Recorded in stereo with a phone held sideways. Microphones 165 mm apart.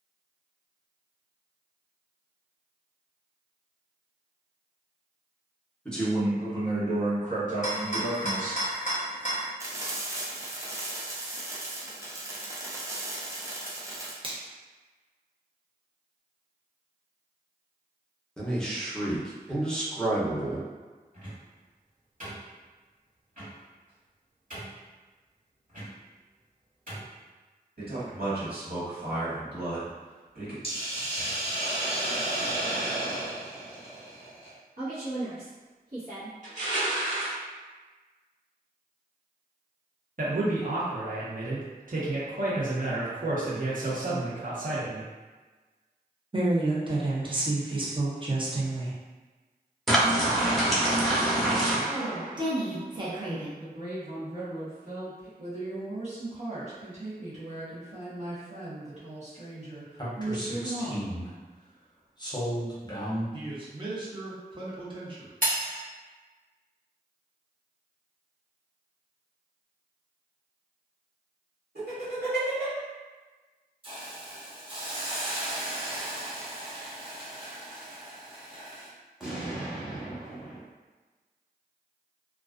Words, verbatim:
The two wouldn't open their door and crept out into the darkness. Then a shriek, indescribable, They talked much of smoke, fire, and blood, but he could. I'll get you a nurse, he said. That would be awkward, I admitted, taking it quite as a matter of course that he had so suddenly caught sight of me. Mary looked at him to see if he spoke jestingly. Oh, Denny, said Craven. The brave von Redwood fell. Whether your horse and cart can take me to where I can find my friend, the tall stranger. Chapter sixteen. Sold, bound. He is Minister Plenipotentiary.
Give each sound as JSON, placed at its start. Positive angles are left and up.
{"t": 5.8, "sound": "a man speaking", "side_deg": 10, "distance_m": 0.7}
{"t": 7.6, "sound": "a rattle", "side_deg": 50, "distance_m": 0.6}
{"t": 9.6, "sound": "frying", "side_deg": -20, "distance_m": 0.5}
{"t": 14.2, "sound": "a finger snap", "side_deg": -35, "distance_m": 0.6}
{"t": 18.4, "sound": "a man speaking", "side_deg": 5, "distance_m": 0.6}
{"t": 21.1, "sound": "a cupboard door", "side_deg": -60, "distance_m": 1.5}
{"t": 27.8, "sound": "a man speaking", "side_deg": -75, "distance_m": 1.5}
{"t": 30.6, "sound": "a hiss", "side_deg": 35, "distance_m": 0.6}
{"t": 34.8, "sound": "a woman speaking", "side_deg": -65, "distance_m": 1.0}
{"t": 36.4, "sound": "crushing", "side_deg": -50, "distance_m": 1.3}
{"t": 40.2, "sound": "a man speaking", "side_deg": -55, "distance_m": 0.8}
{"t": 46.3, "sound": "a woman speaking", "side_deg": -30, "distance_m": 0.6}
{"t": 49.9, "sound": "frying", "side_deg": 0, "distance_m": 0.7}
{"t": 51.9, "sound": "a woman speaking", "side_deg": -30, "distance_m": 0.7}
{"t": 53.6, "sound": "a woman speaking", "side_deg": -70, "distance_m": 1.7}
{"t": 55.4, "sound": "a woman speaking", "side_deg": -45, "distance_m": 1.1}
{"t": 60.0, "sound": "a man speaking", "side_deg": 25, "distance_m": 0.7}
{"t": 63.3, "sound": "a man speaking", "side_deg": -30, "distance_m": 0.6}
{"t": 65.4, "sound": "breaking glass", "side_deg": -55, "distance_m": 1.2}
{"t": 71.8, "sound": "laughter", "side_deg": -80, "distance_m": 1.4}
{"t": 73.8, "sound": "a hiss", "side_deg": -35, "distance_m": 0.7}
{"t": 79.2, "sound": "an explosion", "side_deg": -5, "distance_m": 0.8}